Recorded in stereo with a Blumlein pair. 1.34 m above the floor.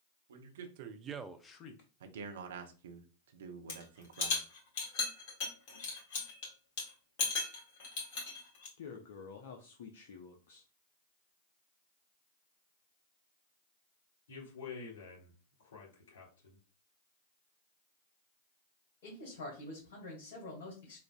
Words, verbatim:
When you get there, yell, shriek. I dare not ask you to do what I think right. Dear girl, how sweet she looks. Give way, then, cried the captain. In his heart he was pondering several most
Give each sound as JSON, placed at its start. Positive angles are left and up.
{"t": 0.3, "sound": "a man speaking", "azimuth_deg": -65, "distance_m": 1.0}
{"t": 2.0, "sound": "a man speaking", "azimuth_deg": -60, "distance_m": 0.7}
{"t": 3.7, "sound": "a rattle", "azimuth_deg": 45, "distance_m": 1.8}
{"t": 8.8, "sound": "a man speaking", "azimuth_deg": 55, "distance_m": 0.5}
{"t": 14.3, "sound": "a man speaking", "azimuth_deg": 60, "distance_m": 2.5}
{"t": 19.0, "sound": "a man speaking", "azimuth_deg": 55, "distance_m": 1.8}